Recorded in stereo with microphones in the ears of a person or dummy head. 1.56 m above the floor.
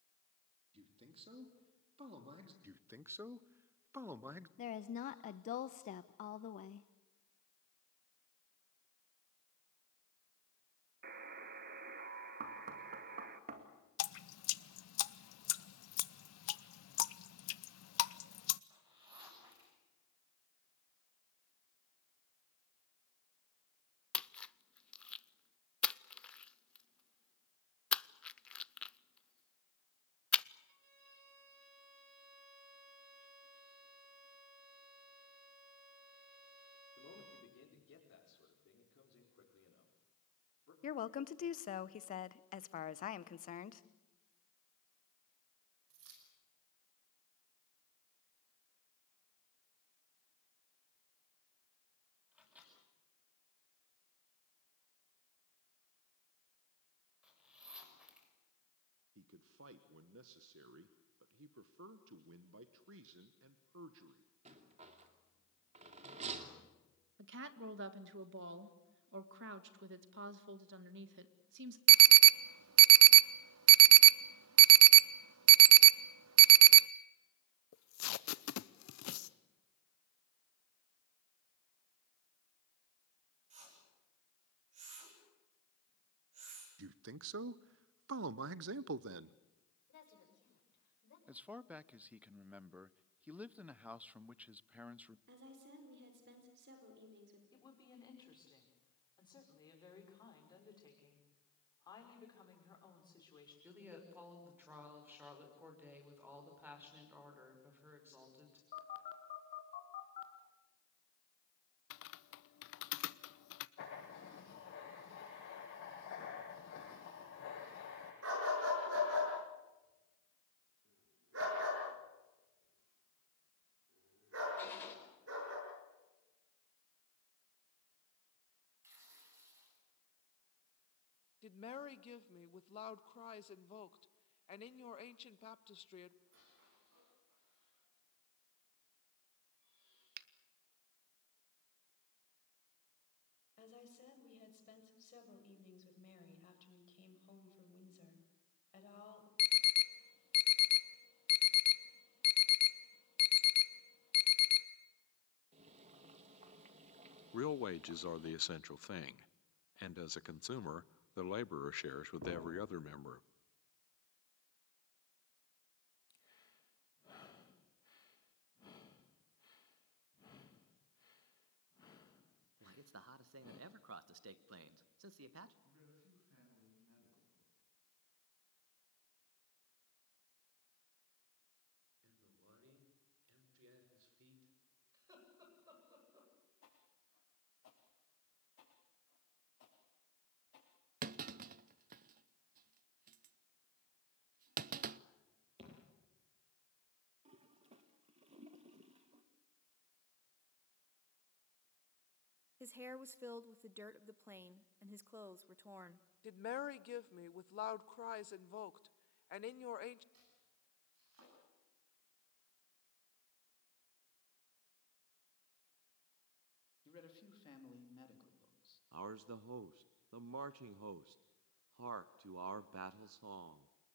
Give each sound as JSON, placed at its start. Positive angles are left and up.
{"t": 0.7, "sound": "a man speaking", "side_deg": -30, "distance_m": 2.5}
{"t": 2.6, "sound": "a man speaking", "side_deg": -10, "distance_m": 0.7}
{"t": 4.6, "sound": "a woman speaking", "side_deg": 35, "distance_m": 0.7}
{"t": 11.0, "sound": "a buzzer", "side_deg": -50, "distance_m": 1.3}
{"t": 12.4, "sound": "knocking", "side_deg": -45, "distance_m": 1.9}
{"t": 14.0, "sound": "dripping", "side_deg": 85, "distance_m": 0.7}
{"t": 18.7, "sound": "a zipper", "side_deg": -25, "distance_m": 7.0}
{"t": 24.1, "sound": "a splash", "side_deg": 10, "distance_m": 0.5}
{"t": 30.7, "sound": "a violin", "side_deg": -50, "distance_m": 3.5}
{"t": 37.0, "sound": "a man speaking", "side_deg": 75, "distance_m": 5.0}
{"t": 40.8, "sound": "a woman speaking", "side_deg": 40, "distance_m": 0.9}
{"t": 45.9, "sound": "keys jangling", "side_deg": -80, "distance_m": 5.5}
{"t": 52.3, "sound": "a microwave", "side_deg": -10, "distance_m": 7.5}
{"t": 57.2, "sound": "a zipper", "side_deg": -5, "distance_m": 6.5}
{"t": 59.1, "sound": "a man speaking", "side_deg": -70, "distance_m": 1.1}
{"t": 64.5, "sound": "a rattle", "side_deg": -35, "distance_m": 2.5}
{"t": 67.2, "sound": "a woman speaking", "side_deg": -65, "distance_m": 1.8}
{"t": 71.9, "sound": "an alarm", "side_deg": -85, "distance_m": 0.6}
{"t": 77.7, "sound": "tape being pulled", "side_deg": 85, "distance_m": 0.8}
{"t": 83.5, "sound": "a whoosh", "side_deg": -35, "distance_m": 4.5}
{"t": 86.8, "sound": "a man speaking", "side_deg": -70, "distance_m": 0.7}
{"t": 89.9, "sound": "a woman speaking", "side_deg": 55, "distance_m": 7.0}
{"t": 91.3, "sound": "a man speaking", "side_deg": -5, "distance_m": 0.6}
{"t": 95.3, "sound": "a woman speaking", "side_deg": -55, "distance_m": 4.5}
{"t": 97.5, "sound": "a woman speaking", "side_deg": 20, "distance_m": 6.0}
{"t": 103.6, "sound": "a woman speaking", "side_deg": -10, "distance_m": 5.5}
{"t": 108.7, "sound": "a phone buzzing", "side_deg": 50, "distance_m": 3.0}
{"t": 111.9, "sound": "typing on a keyboard", "side_deg": 70, "distance_m": 0.8}
{"t": 113.8, "sound": "writing", "side_deg": 60, "distance_m": 8.5}
{"t": 118.2, "sound": "a dog barking", "side_deg": -80, "distance_m": 7.5}
{"t": 124.6, "sound": "a gunshot", "side_deg": 15, "distance_m": 4.5}
{"t": 128.8, "sound": "tearing paper", "side_deg": -10, "distance_m": 7.5}
{"t": 131.4, "sound": "a woman speaking", "side_deg": 35, "distance_m": 1.3}
{"t": 136.2, "sound": "a squeak", "side_deg": -60, "distance_m": 8.5}
{"t": 140.2, "sound": "a finger snap", "side_deg": -50, "distance_m": 1.0}
{"t": 143.6, "sound": "a woman speaking", "side_deg": 45, "distance_m": 6.5}
{"t": 149.4, "sound": "an alarm", "side_deg": 35, "distance_m": 1.6}
{"t": 155.5, "sound": "boiling", "side_deg": -35, "distance_m": 1.7}
{"t": 157.3, "sound": "a man speaking", "side_deg": 65, "distance_m": 0.5}
{"t": 162.2, "sound": "a thud", "side_deg": -80, "distance_m": 8.5}
{"t": 166.1, "sound": "breathing", "side_deg": 20, "distance_m": 1.7}
{"t": 172.6, "sound": "a man speaking", "side_deg": -75, "distance_m": 1.1}
{"t": 175.6, "sound": "a man speaking", "side_deg": -85, "distance_m": 9.5}
{"t": 182.0, "sound": "a man speaking", "side_deg": -70, "distance_m": 4.5}
{"t": 184.9, "sound": "laughter", "side_deg": -15, "distance_m": 8.5}
{"t": 186.6, "sound": "footsteps", "side_deg": 75, "distance_m": 6.0}
{"t": 191.0, "sound": "a clunk", "side_deg": -45, "distance_m": 0.6}
{"t": 195.6, "sound": "a thud", "side_deg": -30, "distance_m": 6.5}
{"t": 197.2, "sound": "a toilet flushing", "side_deg": -35, "distance_m": 1.3}
{"t": 202.6, "sound": "a woman speaking", "side_deg": -10, "distance_m": 0.7}
{"t": 206.2, "sound": "a woman speaking", "side_deg": 50, "distance_m": 0.6}
{"t": 210.1, "sound": "chopping", "side_deg": -85, "distance_m": 10.0}
{"t": 216.8, "sound": "a man speaking", "side_deg": 30, "distance_m": 3.5}
{"t": 218.9, "sound": "a man speaking", "side_deg": -85, "distance_m": 0.5}